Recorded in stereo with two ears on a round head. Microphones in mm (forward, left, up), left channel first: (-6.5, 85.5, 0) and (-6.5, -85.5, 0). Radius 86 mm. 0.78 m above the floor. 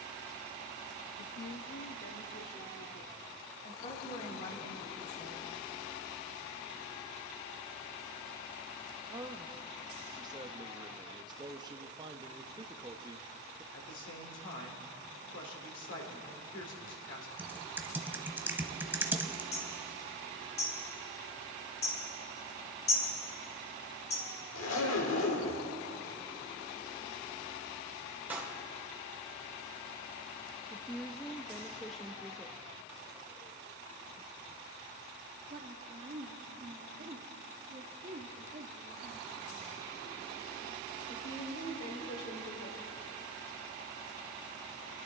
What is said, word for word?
Definitely benefit social growth. I thought you were in marketing at U C L. Oh, she said lingeringly, as though she were finding a difficulty. At the same time, crushing excitement and fierceness past bounds. Diffusing beneficent results. What I learned in marketing was very data-driven. Diffusing beneficent results.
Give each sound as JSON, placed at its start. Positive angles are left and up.
{"t": 1.2, "sound": "a woman speaking", "side_deg": 55, "distance_m": 0.6}
{"t": 3.6, "sound": "a woman speaking", "side_deg": 35, "distance_m": 3.5}
{"t": 9.1, "sound": "a man speaking", "side_deg": -20, "distance_m": 0.8}
{"t": 13.7, "sound": "a man speaking", "side_deg": 70, "distance_m": 3.0}
{"t": 17.4, "sound": "typing on a keyboard", "side_deg": -10, "distance_m": 0.9}
{"t": 19.5, "sound": "hammering", "side_deg": 35, "distance_m": 4.0}
{"t": 24.5, "sound": "a zipper", "side_deg": 80, "distance_m": 1.6}
{"t": 28.3, "sound": "a clap", "side_deg": -10, "distance_m": 2.0}
{"t": 30.7, "sound": "a woman speaking", "side_deg": 0, "distance_m": 0.5}
{"t": 35.5, "sound": "a woman speaking", "side_deg": -40, "distance_m": 1.3}
{"t": 41.1, "sound": "a woman speaking", "side_deg": 55, "distance_m": 3.0}